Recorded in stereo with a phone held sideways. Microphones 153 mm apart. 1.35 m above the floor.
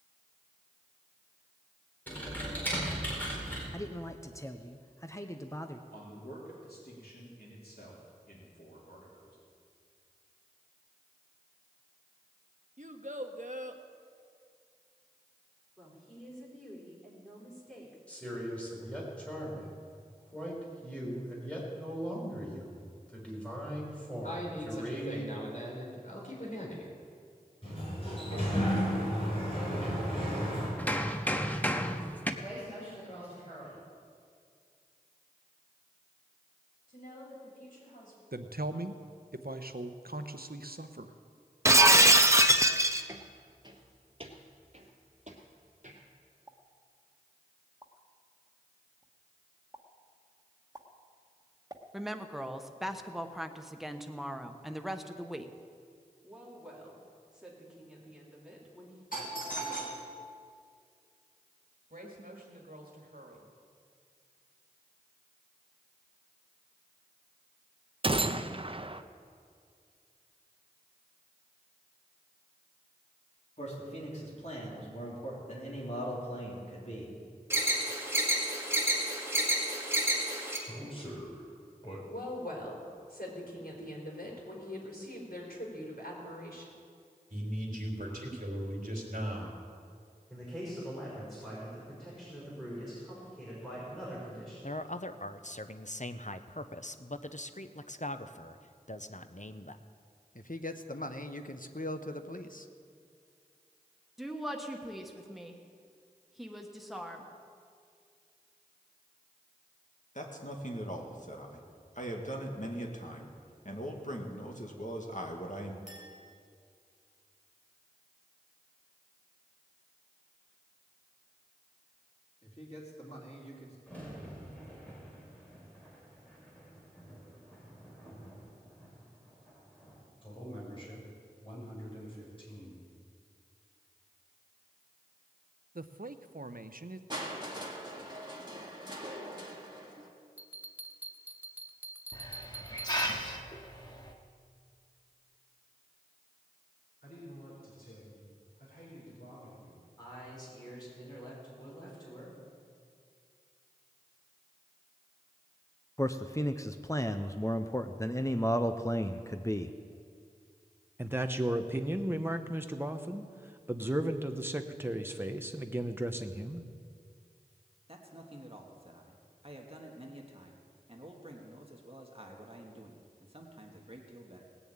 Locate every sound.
2.1 s typing on a keyboard: 15° left (ahead or behind), 4.5 m
3.7 s a man speaking: 20° left (ahead or behind), 0.7 m
5.9 s a man speaking: 85° left, 3.5 m
12.8 s a child speaking: 55° right (ahead or behind), 1.2 m
15.8 s a woman speaking: 5° left (ahead or behind), 4.5 m
18.1 s a man speaking: 10° left (ahead or behind), 4.5 m
24.2 s a man speaking: 55° left (ahead or behind), 4 m
27.6 s a sliding door: 40° left (ahead or behind), 6.5 m
30.8 s hammering: 10° left (ahead or behind), 0.8 m
32.4 s a woman speaking: 45° left (ahead or behind), 5.5 m
36.9 s a woman speaking: 60° left (ahead or behind), 6 m
38.3 s a man speaking: 80° right, 0.8 m
41.6 s breaking glass: 20° right (ahead or behind), 0.6 m
43.1 s footsteps: 20° right (ahead or behind), 1.4 m; by 46.0 s 55° right (ahead or behind), 2.5 m
46.5 s a pop: 25° right (ahead or behind), 0.9 m
51.9 s a woman speaking: centre (ahead or behind), 0.9 m
56.2 s a woman speaking: 5° right (ahead or behind), 3.5 m
59.1 s a doorbell: 65° left (ahead or behind), 3 m
61.9 s a woman speaking: 80° right, 1.7 m
68.0 s a gunshot: 35° right (ahead or behind), 0.5 m
73.6 s a man speaking: 50° left (ahead or behind), 3.5 m
77.5 s an alarm: 15° right (ahead or behind), 2.5 m
80.7 s a man speaking: 40° left (ahead or behind), 5.5 m
82.1 s a woman speaking: 85° left, 4 m
87.3 s a man speaking: 60° right (ahead or behind), 3 m
90.3 s a man speaking: 10° left (ahead or behind), 5.5 m
94.6 s a man speaking: 50° left (ahead or behind), 0.7 m
100.3 s a man speaking: 60° left (ahead or behind), 0.9 m
104.2 s a woman speaking: centre (ahead or behind), 1.1 m
110.2 s a man speaking: 55° left (ahead or behind), 1.9 m
115.9 s a clink: 50° left (ahead or behind), 5 m
122.4 s a man speaking: 45° left (ahead or behind), 3 m
123.9 s a crack: 10° left (ahead or behind), 4 m
130.2 s a man speaking: 35° left (ahead or behind), 6 m
135.8 s a man speaking: 70° right (ahead or behind), 0.6 m
137.1 s crushing: 30° right (ahead or behind), 1.9 m
140.4 s a bell: 10° right (ahead or behind), 0.8 m
142.1 s a hiss: 30° left (ahead or behind), 1.0 m
147.0 s a man speaking: 75° left (ahead or behind), 3.5 m
150.0 s a man speaking: 30° left (ahead or behind), 5.5 m
156.0 s a man speaking: 20° left (ahead or behind), 0.5 m
161.0 s a man speaking: 15° right (ahead or behind), 0.9 m
167.9 s a man speaking: 40° right (ahead or behind), 1.5 m